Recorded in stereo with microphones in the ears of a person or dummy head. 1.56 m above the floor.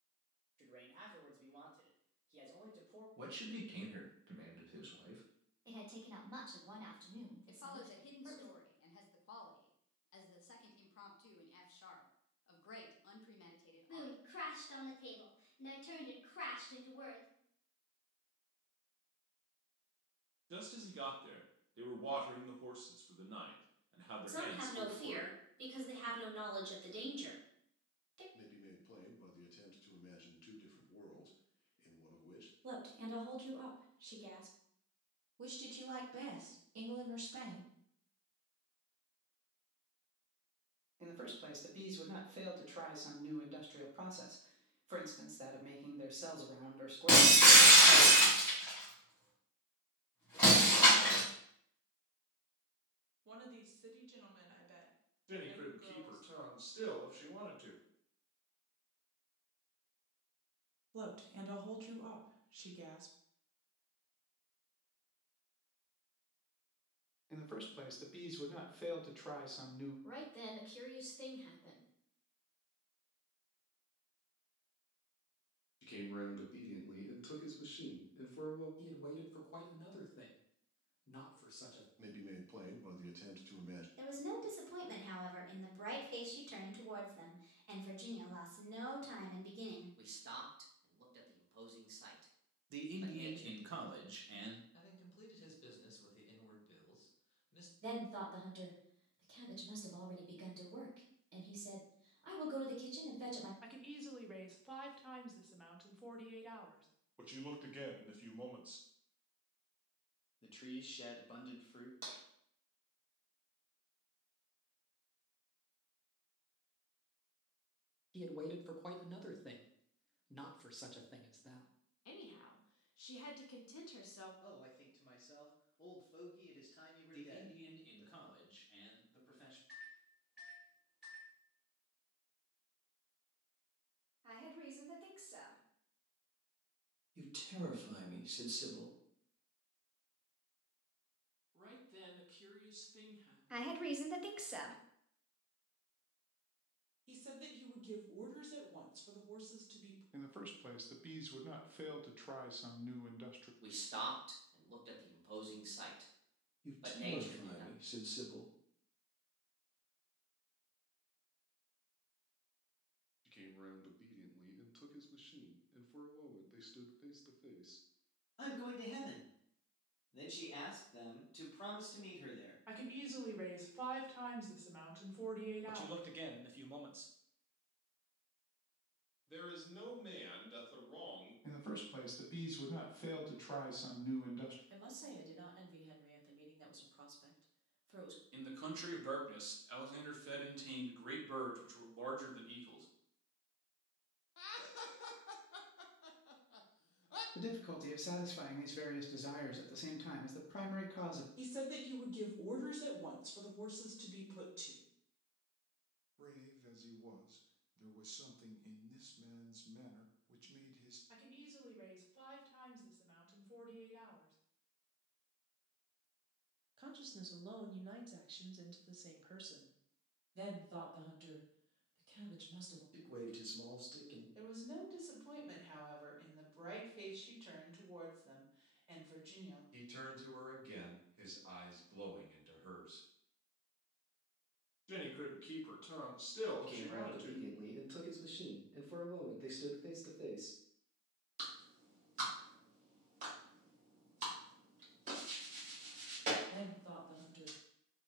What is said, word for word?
Should Rain afterwards be wanted, he has only to pour... What should the gainer demanded his wife? It had taken up much of one afternoon. It follows a hidden story and has the quality, as the second impromptu in F sharp, of great unpremeditated art. Moon crashed on the table, and I turned and crashed into words. Just as he got there, they were watering the horses for the night, and had their Some hands have no fear, because they have no knowledge of the danger. It may be made plain by the attempt to imagine two different worlds, in one of which... Look, and I'll hold you up, she gasped. Which did you like best, England or Spain? In the first place, the bees would not fail to try some new industrial process. For instance, that of making their cells round or square. One of these city gentlemen, I bet. Jenny couldn't keep her tongue still if she wanted to. Float, and I'll hold you up, she gasped. In the first place, the bees would not fail to try some new... Right then, a curious thing happened. She came round obediently and took his machine, and for a moment he had waited for quite another thing. Not for such a... May be made plain by the attempt to imagine... There was no disappointment, however, in the bright face she turned towards them, and Virginia lost no time in beginning. We stopped and looked at the imposing sight. The Indian in college, and... Having completed his business with the inward bills... Then thought the hunter, the cabbage must have already begun to work, and he said, I will go to the kitchen and fetch it my... I can easily raise five times this amount in forty-eight hours. But she looked again in a few moments. The trees shed abundant fruit. He had waited for quite another thing, not for such a thing as that. Anyhow, she had to content herself... Oh, I think to myself, old fogey, it is time you were dead. The Indian in college and the profession. I had reason to think so. You terrify me, said Sybil. Right then, a curious thing happened. I had reason to think so. He said that he would give orders at once for the horses to be... In the first place, the bees would not fail to try some new industrial... We stopped and looked at the imposing sight. You but terrify me, said Sybil. She came round obediently and took his machine, and for a moment they stood face to face. I'm going to heaven. Then she asked them to promise to meet her there. I can easily raise five times this amount in forty-eight hours. But she looked again in a few moments. There is no man doth a wrong. In the first place, the bees would not fail to try some new industrial... I must say I did not envy Henry at the meeting that was in prospect, for it was... In the country of darkness, Alexander fed and tamed great birds which were larger than eagles. The difficulty of satisfying these various desires at the same time is the primary cause of... He said that he would give orders at once for the horses to be put to. Brave as he was, there was something in this man's manner which made his... I can easily raise five times this amount in forty-eight hours. Consciousness alone unites actions into the same person. Then thought the hunter... The cabbage must have... Dick waved his small stick and... There was no disappointment, however, in the bright face she turned towards them, and Virginia... He turned to her again, his eyes glowing into hers. Jenny couldn't keep her tongue still. He came round obediently and took his machine, and for a moment they stood face to face. Then thought the hunter...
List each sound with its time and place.
0.6 s a man speaking: 45° right (ahead or behind), 0.8 m
3.2 s a man speaking: 55° right (ahead or behind), 0.6 m
5.7 s a woman speaking: 25° right (ahead or behind), 0.7 m
7.5 s a woman speaking: 70° left (ahead or behind), 0.5 m
13.9 s a woman speaking: 65° left (ahead or behind), 0.9 m
20.5 s a man speaking: 65° right (ahead or behind), 0.5 m
24.3 s a woman speaking: 65° right (ahead or behind), 1.6 m
28.3 s a man speaking: 60° left (ahead or behind), 0.6 m
32.6 s a woman speaking: 50° right (ahead or behind), 1.2 m
35.4 s a woman speaking: 85° right, 0.8 m
41.0 s a man speaking: 40° right (ahead or behind), 0.9 m
47.1 s breaking glass: 15° left (ahead or behind), 1.5 m
53.2 s a woman speaking: 65° right (ahead or behind), 1.1 m
55.3 s a man speaking: 55° right (ahead or behind), 1.2 m
60.9 s a woman speaking: 75° right (ahead or behind), 0.9 m
67.3 s a man speaking: centre (ahead or behind), 0.8 m
70.0 s a woman speaking: 5° left (ahead or behind), 0.9 m
75.8 s a man speaking: 60° left (ahead or behind), 0.8 m
78.8 s a man speaking: 50° left (ahead or behind), 0.9 m
82.0 s a man speaking: 10° right (ahead or behind), 0.6 m
84.0 s a woman speaking: 60° right (ahead or behind), 1.0 m
90.0 s a man speaking: 55° right (ahead or behind), 1.1 m
92.7 s a man speaking: 70° right (ahead or behind), 0.6 m
94.7 s a man speaking: 40° left (ahead or behind), 0.9 m
97.8 s a woman speaking: 60° right (ahead or behind), 1.7 m
103.6 s a woman speaking: centre (ahead or behind), 0.5 m
107.2 s a man speaking: 10° right (ahead or behind), 0.6 m
110.4 s a man speaking: 25° left (ahead or behind), 0.5 m
112.0 s tapping: 50° right (ahead or behind), 1.0 m
118.1 s a man speaking: centre (ahead or behind), 0.6 m
122.0 s a woman speaking: 75° left (ahead or behind), 0.6 m
124.4 s a man speaking: 25° left (ahead or behind), 0.7 m
127.1 s a man speaking: 5° left (ahead or behind), 1.4 m
129.7 s a microwave: 5° left (ahead or behind), 1.6 m
134.2 s a woman speaking: 30° right (ahead or behind), 1.1 m
137.2 s a man speaking: 65° right (ahead or behind), 1.7 m
141.5 s a woman speaking: 40° right (ahead or behind), 1.6 m
143.5 s a woman speaking: 5° right (ahead or behind), 0.5 m
147.1 s a woman speaking: 35° right (ahead or behind), 1.2 m
150.1 s a man speaking: 10° right (ahead or behind), 0.5 m
153.6 s a man speaking: 35° right (ahead or behind), 1.4 m
156.6 s a man speaking: 10° left (ahead or behind), 0.6 m
163.2 s a man speaking: centre (ahead or behind), 0.7 m
168.4 s a man speaking: 30° left (ahead or behind), 0.7 m
172.7 s a woman speaking: 15° right (ahead or behind), 1.0 m
175.7 s a man speaking: 10° right (ahead or behind), 0.6 m
179.3 s a man speaking: centre (ahead or behind), 1.4 m
181.4 s a man speaking: 20° left (ahead or behind), 1.0 m
184.7 s a woman speaking: 70° right (ahead or behind), 0.9 m
188.3 s a man speaking: 70° right (ahead or behind), 1.2 m
194.4 s laughter: 70° left (ahead or behind), 0.6 m
197.3 s a man speaking: 45° left (ahead or behind), 0.5 m
201.4 s a woman speaking: 10° right (ahead or behind), 1.4 m
206.2 s a man speaking: 55° right (ahead or behind), 0.6 m
211.1 s a woman speaking: 40° right (ahead or behind), 1.4 m
216.8 s a woman speaking: 25° right (ahead or behind), 0.6 m
220.3 s a woman speaking: 60° right (ahead or behind), 1.8 m
222.9 s a man speaking: 45° right (ahead or behind), 1.1 m
224.3 s a woman speaking: 30° right (ahead or behind), 1.3 m
229.7 s a man speaking: 80° right, 1.3 m
234.9 s a man speaking: 10° left (ahead or behind), 1.5 m
236.6 s a man speaking: 35° right (ahead or behind), 1.4 m
241.4 s a clap: 40° right (ahead or behind), 1.5 m
246.5 s a woman speaking: 65° right (ahead or behind), 1.7 m